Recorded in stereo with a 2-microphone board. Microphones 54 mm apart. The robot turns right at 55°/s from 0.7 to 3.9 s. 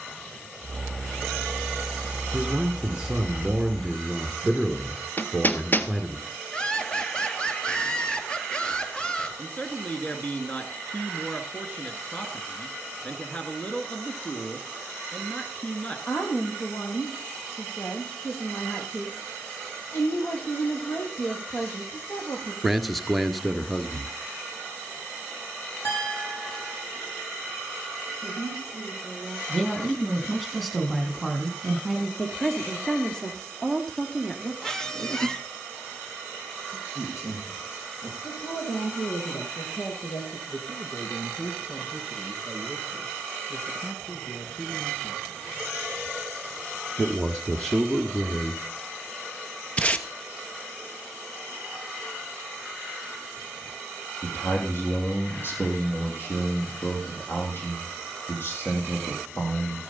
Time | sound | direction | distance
2.3 | a man speaking | 20° right (ahead or behind) | 1.8 m
5.2 | hammering | 35° left (ahead or behind) | 1.5 m
6.5 | laughter | 20° left (ahead or behind) | 2 m
9.4 | a man speaking | 25° left (ahead or behind) | 1.7 m
16.1 | a woman speaking | 55° left (ahead or behind) | 5 m
22.6 | a man speaking | centre (ahead or behind) | 1.4 m
25.9 | a clink | 45° left (ahead or behind) | 6.5 m
28.2 | a woman speaking | 80° left | 6 m
29.5 | a man speaking | 5° left (ahead or behind) | 4.5 m
32.2 | a woman speaking | 15° left (ahead or behind) | 2.5 m
34.6 | a squeak | 15° left (ahead or behind) | 1.3 m
36.7 | a man speaking | 60° left (ahead or behind) | 5.5 m
38.2 | a woman speaking | 70° left (ahead or behind) | 4.5 m
40.5 | a man speaking | 55° left (ahead or behind) | 6 m
47.0 | a man speaking | 5° left (ahead or behind) | 2 m
49.8 | tape being pulled | 25° left (ahead or behind) | 1.2 m
54.2 | a man speaking | 45° left (ahead or behind) | 4 m